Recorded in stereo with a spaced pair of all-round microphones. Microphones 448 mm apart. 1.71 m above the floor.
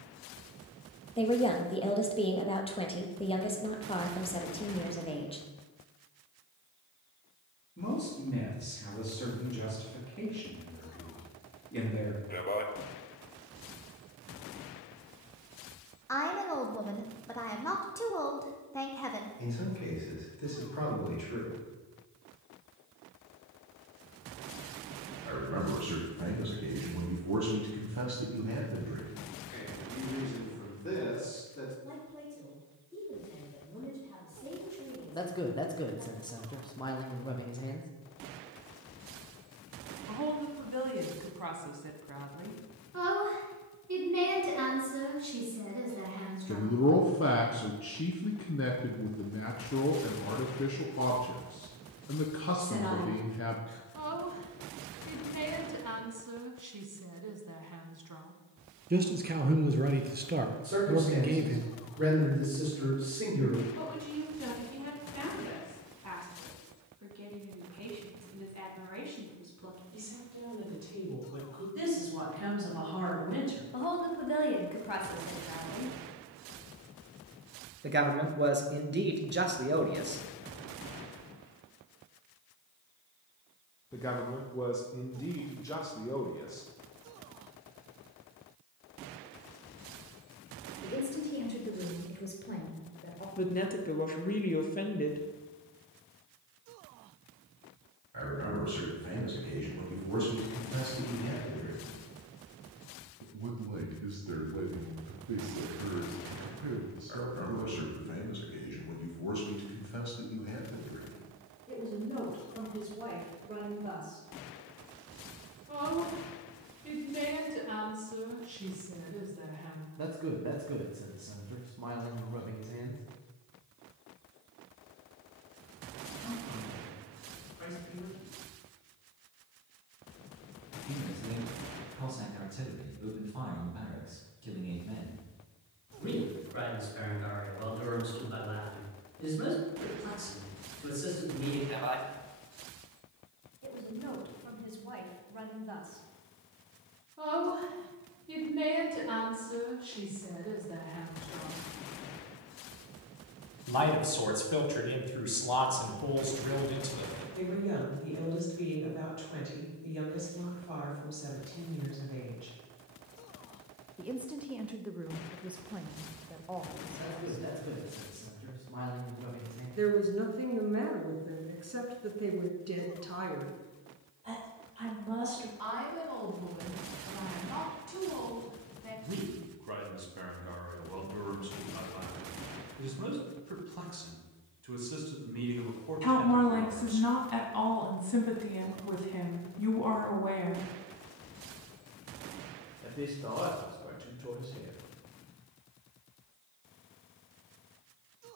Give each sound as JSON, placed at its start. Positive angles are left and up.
{"t": 1.2, "sound": "a woman speaking", "side_deg": 15, "distance_m": 0.8}
{"t": 7.8, "sound": "a man speaking", "side_deg": 20, "distance_m": 2.5}
{"t": 12.3, "sound": "a man speaking", "side_deg": 20, "distance_m": 0.7}
{"t": 16.1, "sound": "a woman speaking", "side_deg": 5, "distance_m": 0.8}
{"t": 19.4, "sound": "a man speaking", "side_deg": 70, "distance_m": 1.9}
{"t": 25.2, "sound": "a man speaking", "side_deg": -55, "distance_m": 0.9}
{"t": 29.5, "sound": "a man speaking", "side_deg": 15, "distance_m": 2.5}
{"t": 31.8, "sound": "a woman speaking", "side_deg": -5, "distance_m": 2.5}
{"t": 35.1, "sound": "a man speaking", "side_deg": 10, "distance_m": 0.7}
{"t": 40.1, "sound": "a woman speaking", "side_deg": -50, "distance_m": 0.9}
{"t": 42.9, "sound": "a woman speaking", "side_deg": -35, "distance_m": 1.7}
{"t": 46.5, "sound": "a man speaking", "side_deg": 30, "distance_m": 0.5}
{"t": 52.6, "sound": "a woman speaking", "side_deg": 25, "distance_m": 2.5}
{"t": 54.0, "sound": "a woman speaking", "side_deg": -45, "distance_m": 0.7}
{"t": 58.9, "sound": "a man speaking", "side_deg": -20, "distance_m": 0.6}
{"t": 60.6, "sound": "a man speaking", "side_deg": -30, "distance_m": 2.5}
{"t": 63.8, "sound": "a woman speaking", "side_deg": -35, "distance_m": 1.7}
{"t": 69.9, "sound": "a woman speaking", "side_deg": -70, "distance_m": 2.5}
{"t": 71.8, "sound": "a woman speaking", "side_deg": -50, "distance_m": 2.0}
{"t": 73.7, "sound": "a woman speaking", "side_deg": 65, "distance_m": 1.2}
{"t": 77.8, "sound": "a man speaking", "side_deg": -25, "distance_m": 0.7}
{"t": 83.9, "sound": "a man speaking", "side_deg": 10, "distance_m": 0.6}
{"t": 90.8, "sound": "a woman speaking", "side_deg": 20, "distance_m": 1.2}
{"t": 93.4, "sound": "a woman speaking", "side_deg": 20, "distance_m": 0.6}
{"t": 98.1, "sound": "a man speaking", "side_deg": -65, "distance_m": 2.5}
{"t": 103.2, "sound": "a man speaking", "side_deg": -80, "distance_m": 0.9}
{"t": 107.1, "sound": "a man speaking", "side_deg": 85, "distance_m": 1.4}
{"t": 111.7, "sound": "a woman speaking", "side_deg": -20, "distance_m": 2.5}
{"t": 115.7, "sound": "a woman speaking", "side_deg": -15, "distance_m": 1.5}
{"t": 120.0, "sound": "a man speaking", "side_deg": -50, "distance_m": 0.7}
{"t": 126.2, "sound": "a man speaking", "side_deg": 30, "distance_m": 3.0}
{"t": 130.7, "sound": "a man speaking", "side_deg": -70, "distance_m": 3.0}
{"t": 136.0, "sound": "a man speaking", "side_deg": 25, "distance_m": 3.0}
{"t": 141.7, "sound": "a man speaking", "side_deg": -55, "distance_m": 1.0}
{"t": 143.6, "sound": "a woman speaking", "side_deg": -60, "distance_m": 1.1}
{"t": 147.2, "sound": "a woman speaking", "side_deg": -10, "distance_m": 2.5}
{"t": 153.7, "sound": "a man speaking", "side_deg": 60, "distance_m": 1.0}
{"t": 157.3, "sound": "a woman speaking", "side_deg": -65, "distance_m": 2.5}
{"t": 164.0, "sound": "a woman speaking", "side_deg": -5, "distance_m": 0.6}
{"t": 167.0, "sound": "a man speaking", "side_deg": -25, "distance_m": 2.0}
{"t": 169.8, "sound": "a woman speaking", "side_deg": -35, "distance_m": 0.9}
{"t": 174.2, "sound": "a woman speaking", "side_deg": -15, "distance_m": 2.5}
{"t": 175.6, "sound": "a woman speaking", "side_deg": -50, "distance_m": 2.0}
{"t": 179.0, "sound": "a man speaking", "side_deg": -55, "distance_m": 1.2}
{"t": 186.0, "sound": "a woman speaking", "side_deg": 50, "distance_m": 0.8}
{"t": 192.8, "sound": "a man speaking", "side_deg": -10, "distance_m": 1.2}